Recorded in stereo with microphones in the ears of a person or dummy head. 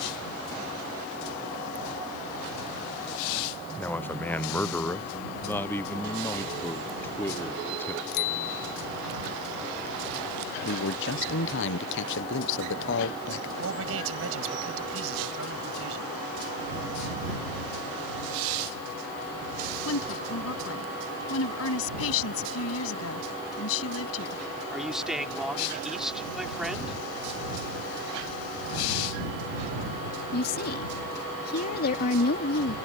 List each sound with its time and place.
3.8 s a man speaking: 15° left (ahead or behind)
5.4 s a man speaking: 10° left (ahead or behind)
8.1 s a bicycle bell: 70° left (ahead or behind)
10.7 s a man speaking: 65° left (ahead or behind)
13.6 s a man speaking: 80° right
19.9 s a woman speaking: 80° left
24.7 s a man speaking: centre (ahead or behind)
30.3 s a woman speaking: 60° left (ahead or behind)